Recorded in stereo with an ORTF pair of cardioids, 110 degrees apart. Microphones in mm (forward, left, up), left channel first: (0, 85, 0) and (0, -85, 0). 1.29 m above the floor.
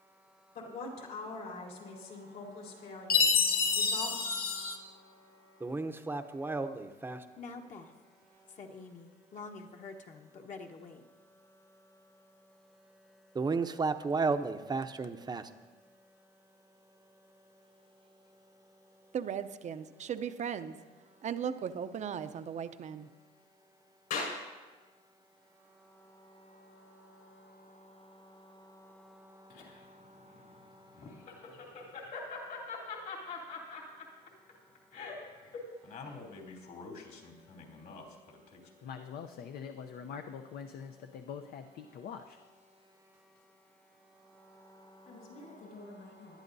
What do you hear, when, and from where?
0.6 s a woman speaking: 70° left, 3.5 m
3.1 s a chime: 60° left, 1.4 m
5.6 s a man speaking: 15° right, 0.7 m
7.4 s a woman speaking: 45° left, 1.2 m
13.3 s a man speaking: 25° right, 0.7 m
19.1 s a woman speaking: 45° right, 0.6 m
24.1 s a clap: 65° left, 6 m
29.5 s laughter: 60° left, 3 m
35.8 s a man speaking: 60° left, 3 m
38.8 s a man speaking: 65° left, 0.7 m
45.0 s a woman speaking: 65° left, 6 m